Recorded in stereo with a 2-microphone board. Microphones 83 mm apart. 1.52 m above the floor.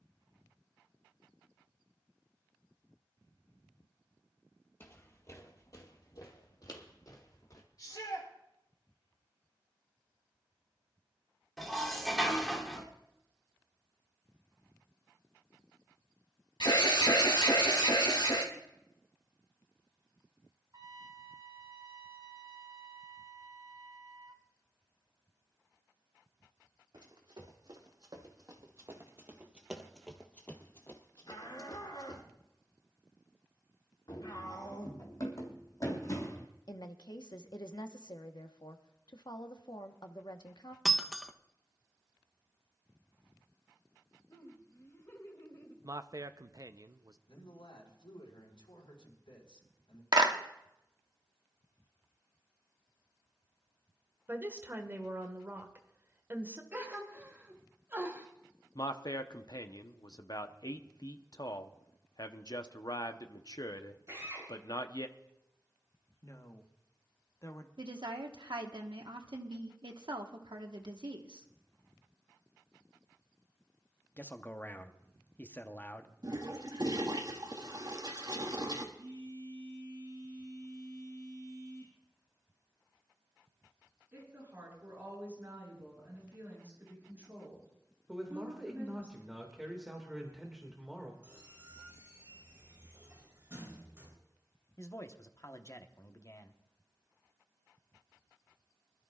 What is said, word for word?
In many cases, it is necessary, therefore, to follow the form of the renting contract. My fair companion was... Then the lad flew at her and tore her to bits. And... By this time they were on the rock, and the... My fair companion was about eight feet tall, having just arrived at maturity, but not yet... No. There were... The desire to hide them may often be itself a part of the disease. Guess I'll go around, he said aloud. If the heart were always malleable and the feelings could be controlled. But with Martha Ignatievna carries out her intention tomorrow. His voice was apologetic when he began.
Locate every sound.
4.8 s footsteps: 30° left (ahead or behind), 2 m; by 7.6 s 45° left (ahead or behind), 3.5 m
7.8 s a shout: 50° left (ahead or behind), 6.5 m
11.6 s dishes clattering: centre (ahead or behind), 2.5 m
16.6 s an alarm: 70° left (ahead or behind), 2.5 m
20.7 s a trumpet: 50° right (ahead or behind), 1.0 m
26.9 s running footsteps: 65° right (ahead or behind), 3.5 m; by 32.2 s 60° left (ahead or behind), 3 m
31.3 s a shout: 60° left (ahead or behind), 10 m
34.1 s running footsteps: 55° left (ahead or behind), 4 m; by 36.5 s 40° left (ahead or behind), 3 m
36.7 s a woman speaking: 60° left (ahead or behind), 1.1 m
40.9 s breaking glass: centre (ahead or behind), 0.7 m
44.3 s laughter: 45° left (ahead or behind), 3 m
45.8 s a man speaking: 50° right (ahead or behind), 0.6 m
47.3 s a man speaking: 90° left, 5 m
50.1 s a clap: 60° right (ahead or behind), 1.0 m
54.3 s a woman speaking: 25° right (ahead or behind), 1.5 m
56.7 s a gasp: 25° right (ahead or behind), 1.8 m
58.8 s a man speaking: 55° left (ahead or behind), 0.8 m
64.1 s a drill: 35° right (ahead or behind), 6.5 m
66.2 s a woman speaking: 40° left (ahead or behind), 1.1 m
67.8 s a woman speaking: 75° right (ahead or behind), 1.3 m
74.2 s a man speaking: 25° left (ahead or behind), 0.9 m
76.2 s a toilet flushing: 55° right (ahead or behind), 1.4 m
79.0 s a phone buzzing: 60° right (ahead or behind), 7 m
84.1 s a woman speaking: 25° right (ahead or behind), 9 m
88.1 s a man speaking: 10° right (ahead or behind), 1.9 m
91.2 s a squeak: 30° right (ahead or behind), 4.5 m
94.8 s a man speaking: 40° left (ahead or behind), 1.1 m